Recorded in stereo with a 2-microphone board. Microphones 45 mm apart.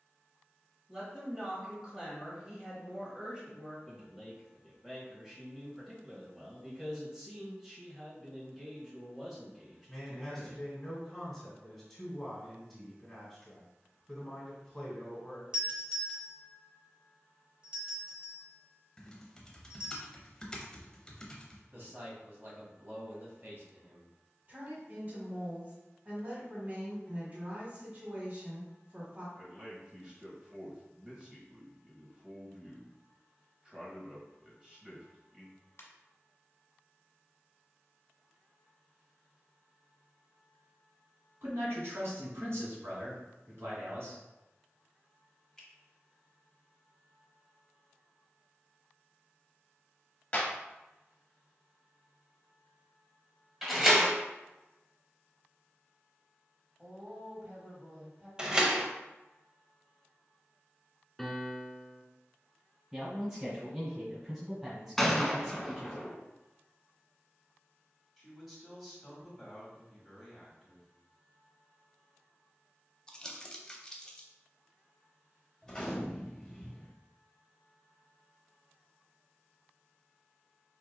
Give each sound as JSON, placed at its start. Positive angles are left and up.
{"t": 0.9, "sound": "a woman speaking", "side_deg": -15, "distance_m": 1.5}
{"t": 3.9, "sound": "a man speaking", "side_deg": -10, "distance_m": 1.2}
{"t": 9.9, "sound": "a man speaking", "side_deg": 5, "distance_m": 1.9}
{"t": 15.5, "sound": "a doorbell", "side_deg": -20, "distance_m": 1.4}
{"t": 19.0, "sound": "typing on a keyboard", "side_deg": 15, "distance_m": 0.8}
{"t": 21.7, "sound": "a man speaking", "side_deg": -45, "distance_m": 1.3}
{"t": 24.5, "sound": "a woman speaking", "side_deg": -30, "distance_m": 1.5}
{"t": 29.4, "sound": "a man speaking", "side_deg": -15, "distance_m": 1.2}
{"t": 35.8, "sound": "a ringtone", "side_deg": 60, "distance_m": 1.2}
{"t": 41.4, "sound": "a man speaking", "side_deg": -60, "distance_m": 2.0}
{"t": 45.6, "sound": "a finger snap", "side_deg": 10, "distance_m": 1.3}
{"t": 50.3, "sound": "a clap", "side_deg": 30, "distance_m": 1.1}
{"t": 53.6, "sound": "a door slam", "side_deg": -10, "distance_m": 1.2}
{"t": 56.8, "sound": "a woman speaking", "side_deg": -15, "distance_m": 1.7}
{"t": 58.4, "sound": "a door slam", "side_deg": -15, "distance_m": 0.6}
{"t": 61.2, "sound": "a piano", "side_deg": 0, "distance_m": 0.6}
{"t": 62.9, "sound": "a man speaking", "side_deg": -20, "distance_m": 1.7}
{"t": 65.0, "sound": "a gunshot", "side_deg": 10, "distance_m": 0.6}
{"t": 68.2, "sound": "a man speaking", "side_deg": 0, "distance_m": 1.8}
{"t": 73.1, "sound": "crumpling", "side_deg": 15, "distance_m": 0.7}
{"t": 75.6, "sound": "a gunshot", "side_deg": 10, "distance_m": 1.2}